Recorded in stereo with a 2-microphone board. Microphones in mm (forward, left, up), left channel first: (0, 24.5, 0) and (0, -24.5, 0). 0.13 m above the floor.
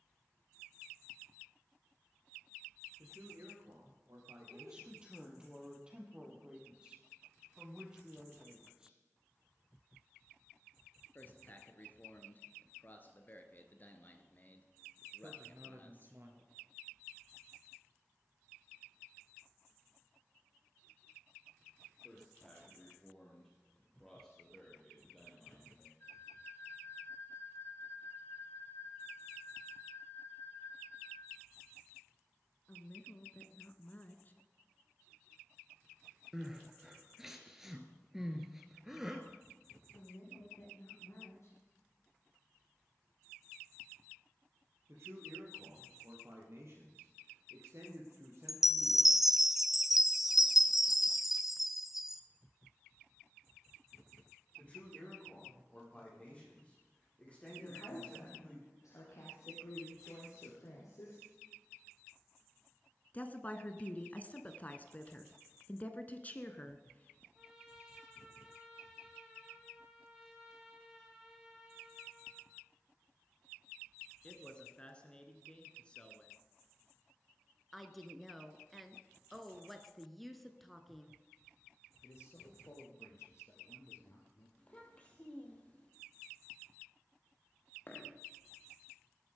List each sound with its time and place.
3.0 s a man speaking: 70° right (ahead or behind), 3.5 m
4.5 s a woman speaking: 15° right (ahead or behind), 4 m
11.2 s a man speaking: 35° left (ahead or behind), 2 m
15.2 s a man speaking: 55° right (ahead or behind), 2 m
22.0 s a man speaking: 15° left (ahead or behind), 4.5 m
26.0 s a flute: 45° left (ahead or behind), 2.5 m
32.7 s a woman speaking: 35° left (ahead or behind), 1.4 m
36.3 s crying: 10° right (ahead or behind), 1.7 m
39.9 s a woman speaking: 65° left (ahead or behind), 8 m
44.9 s a man speaking: 55° right (ahead or behind), 3.5 m
48.5 s a chime: 5° right (ahead or behind), 0.5 m
54.6 s a man speaking: 25° left (ahead or behind), 7 m
57.6 s a woman speaking: 75° left (ahead or behind), 5 m
63.1 s a woman speaking: 30° left (ahead or behind), 1.2 m
67.3 s a trumpet: 15° right (ahead or behind), 3 m
74.2 s a man speaking: 20° left (ahead or behind), 1.8 m
77.7 s a woman speaking: 5° left (ahead or behind), 1.4 m
82.0 s a man speaking: 55° left (ahead or behind), 3.5 m
84.6 s a child speaking: 20° left (ahead or behind), 3.5 m
87.9 s a dropped coin: 35° left (ahead or behind), 3 m